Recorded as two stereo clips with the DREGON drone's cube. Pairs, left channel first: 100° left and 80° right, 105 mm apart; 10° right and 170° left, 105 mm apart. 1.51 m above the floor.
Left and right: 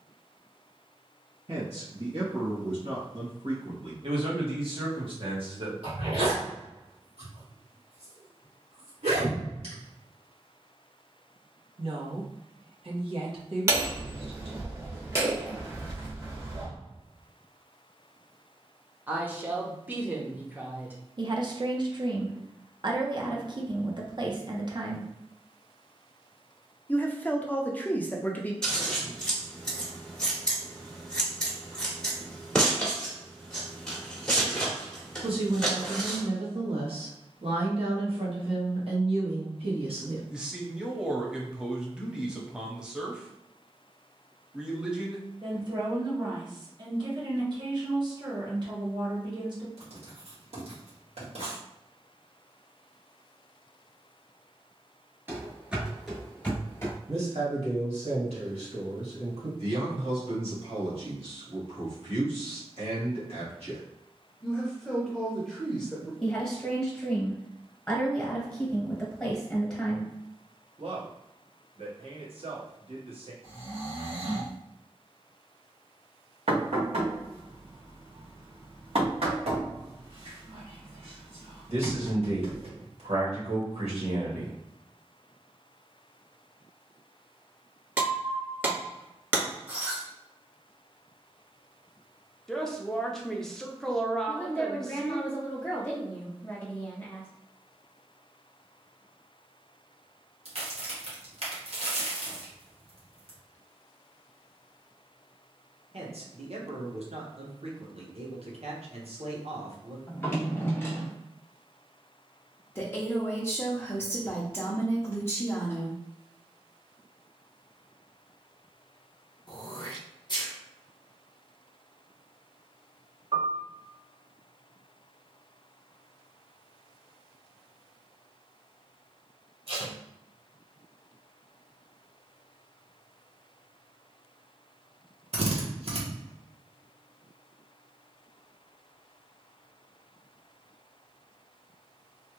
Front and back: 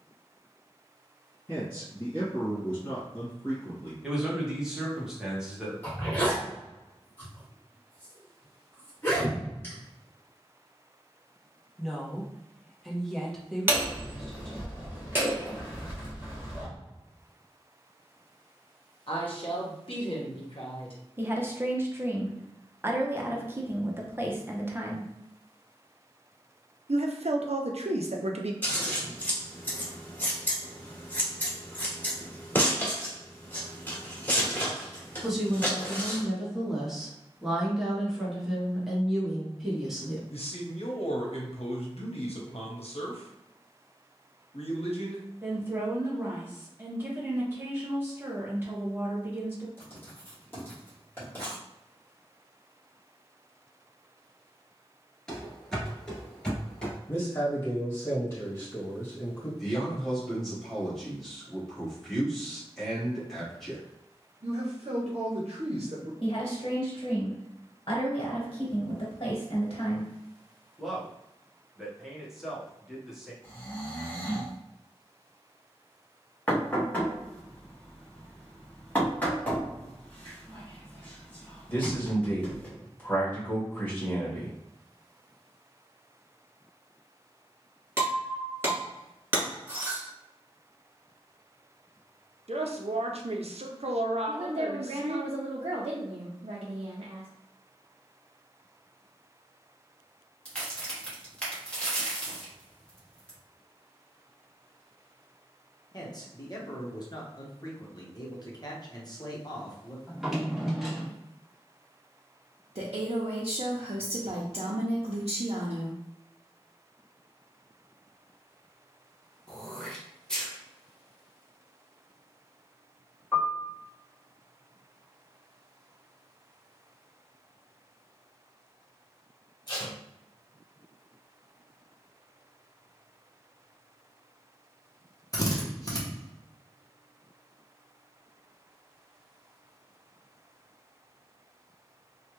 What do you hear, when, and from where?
1.5 s a man speaking: 60° right, 1.6 m
4.0 s a man speaking: 105° right, 1.1 m
5.8 s a zipper: 80° right, 1.8 m
11.8 s a woman speaking: 95° right, 0.9 m
13.7 s hammering: 130° right, 1.3 m
19.1 s a woman speaking: 5° right, 0.8 m
21.2 s a woman speaking: 120° right, 0.7 m
26.9 s a man speaking: 175° left, 0.5 m
28.6 s scissors: 30° left, 1.3 m
35.2 s a woman speaking: 100° right, 1.1 m
40.3 s a man speaking: 5° left, 0.9 m
45.4 s a woman speaking: 120° right, 1.5 m
49.8 s writing: 80° right, 1.8 m
55.3 s running footsteps: 80° right, 1.5 m; by 56.9 s 65° left, 1.6 m
57.1 s a man speaking: 75° right, 2.0 m
59.6 s a man speaking: 95° right, 1.9 m
64.4 s a man speaking: 170° right, 0.7 m
66.2 s a woman speaking: 25° left, 1.0 m
70.8 s a man speaking: 105° right, 1.2 m
73.4 s snoring: 75° right, 1.7 m
76.5 s knocking: 85° right, 1.2 m
81.7 s a man speaking: 80° right, 2.0 m
88.0 s breaking glass: 135° right, 1.6 m
92.5 s a woman speaking: 175° right, 0.6 m
94.3 s a woman speaking: 175° left, 0.5 m
100.5 s a crack: 90° right, 1.3 m
105.9 s a man speaking: 60° right, 1.0 m
110.1 s a drawer: 90° left, 0.8 m
112.8 s a woman speaking: 165° left, 0.6 m
119.5 s throat clearing: 70° left, 0.8 m
123.3 s a piano: 85° right, 1.2 m
129.7 s tape being pulled: 55° right, 1.2 m
135.3 s a drill: 65° right, 0.9 m